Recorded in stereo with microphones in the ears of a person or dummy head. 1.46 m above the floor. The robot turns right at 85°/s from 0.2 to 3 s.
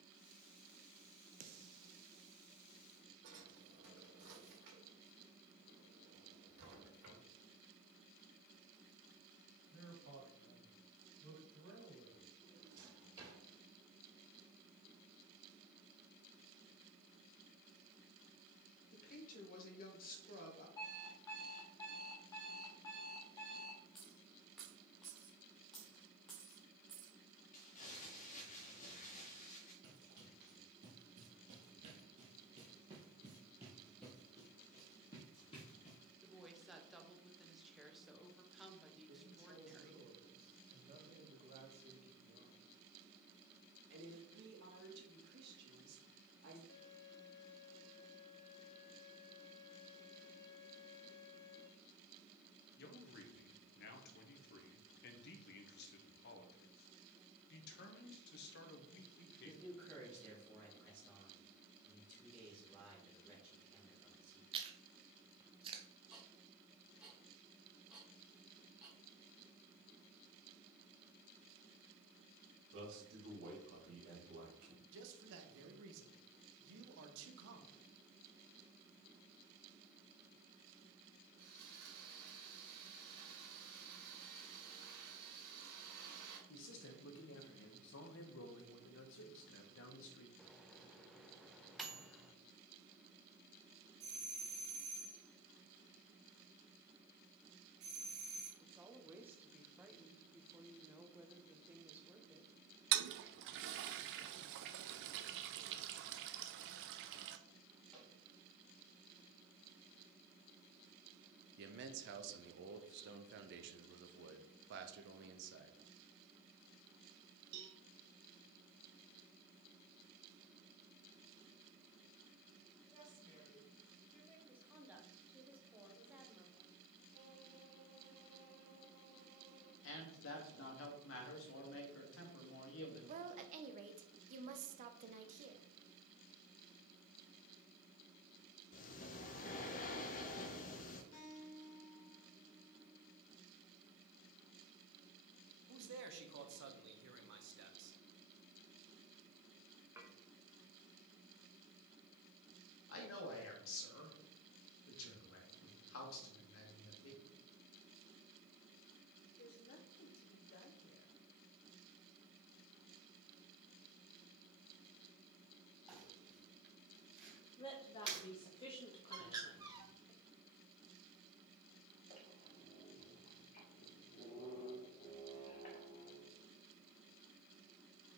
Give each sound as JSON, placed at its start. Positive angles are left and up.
{"t": 1.4, "sound": "a snare drum", "side_deg": -45, "distance_m": 0.7}
{"t": 3.2, "sound": "a drawer", "side_deg": -70, "distance_m": 3.0}
{"t": 9.7, "sound": "a man speaking", "side_deg": -85, "distance_m": 3.5}
{"t": 12.4, "sound": "a drawer", "side_deg": -15, "distance_m": 3.5}
{"t": 18.9, "sound": "a woman speaking", "side_deg": 50, "distance_m": 1.7}
{"t": 20.8, "sound": "an alarm clock", "side_deg": 10, "distance_m": 0.8}
{"t": 23.9, "sound": "a dropped coin", "side_deg": 5, "distance_m": 0.8}
{"t": 27.5, "sound": "crumpling", "side_deg": 45, "distance_m": 1.4}
{"t": 29.8, "sound": "running footsteps", "side_deg": -55, "distance_m": 2.5}
{"t": 36.2, "sound": "a woman speaking", "side_deg": 5, "distance_m": 1.0}
{"t": 39.1, "sound": "a man speaking", "side_deg": -40, "distance_m": 1.7}
{"t": 43.9, "sound": "a woman speaking", "side_deg": -60, "distance_m": 2.5}
{"t": 46.7, "sound": "a violin", "side_deg": 60, "distance_m": 1.1}
{"t": 52.8, "sound": "a man speaking", "side_deg": 60, "distance_m": 1.1}
{"t": 59.4, "sound": "a man speaking", "side_deg": 0, "distance_m": 1.8}
{"t": 64.5, "sound": "chewing", "side_deg": -30, "distance_m": 0.6}
{"t": 66.1, "sound": "ticking", "side_deg": -5, "distance_m": 1.3}
{"t": 72.7, "sound": "a man speaking", "side_deg": -65, "distance_m": 3.0}
{"t": 74.9, "sound": "a man speaking", "side_deg": -65, "distance_m": 1.2}
{"t": 81.4, "sound": "sawing", "side_deg": -50, "distance_m": 3.0}
{"t": 86.5, "sound": "a man speaking", "side_deg": 70, "distance_m": 1.0}
{"t": 90.4, "sound": "a microwave", "side_deg": 0, "distance_m": 0.7}
{"t": 94.0, "sound": "a doorbell", "side_deg": -40, "distance_m": 1.4}
{"t": 98.6, "sound": "a woman speaking", "side_deg": -10, "distance_m": 0.8}
{"t": 102.9, "sound": "a toilet flushing", "side_deg": -55, "distance_m": 0.5}
{"t": 107.9, "sound": "a microwave", "side_deg": 10, "distance_m": 2.0}
{"t": 111.6, "sound": "a man speaking", "side_deg": -60, "distance_m": 0.8}
{"t": 117.5, "sound": "a cowbell", "side_deg": -65, "distance_m": 1.5}
{"t": 122.9, "sound": "a woman speaking", "side_deg": 5, "distance_m": 3.0}
{"t": 124.5, "sound": "a woman speaking", "side_deg": -10, "distance_m": 1.2}
{"t": 127.1, "sound": "a violin", "side_deg": -85, "distance_m": 2.0}
{"t": 129.8, "sound": "a man speaking", "side_deg": 75, "distance_m": 1.7}
{"t": 133.0, "sound": "a woman speaking", "side_deg": -45, "distance_m": 0.8}
{"t": 138.7, "sound": "breathing", "side_deg": 45, "distance_m": 0.7}
{"t": 141.1, "sound": "a guitar", "side_deg": 45, "distance_m": 2.5}
{"t": 145.7, "sound": "a man speaking", "side_deg": -65, "distance_m": 1.2}
{"t": 150.0, "sound": "dishes clattering", "side_deg": -10, "distance_m": 0.8}
{"t": 152.9, "sound": "a man speaking", "side_deg": 80, "distance_m": 1.6}
{"t": 159.4, "sound": "a woman speaking", "side_deg": 45, "distance_m": 0.9}
{"t": 165.9, "sound": "crumpling", "side_deg": 0, "distance_m": 3.0}
{"t": 167.6, "sound": "a woman speaking", "side_deg": 25, "distance_m": 1.4}
{"t": 169.1, "sound": "a bird", "side_deg": -20, "distance_m": 1.0}
{"t": 172.1, "sound": "a squeak", "side_deg": 40, "distance_m": 1.4}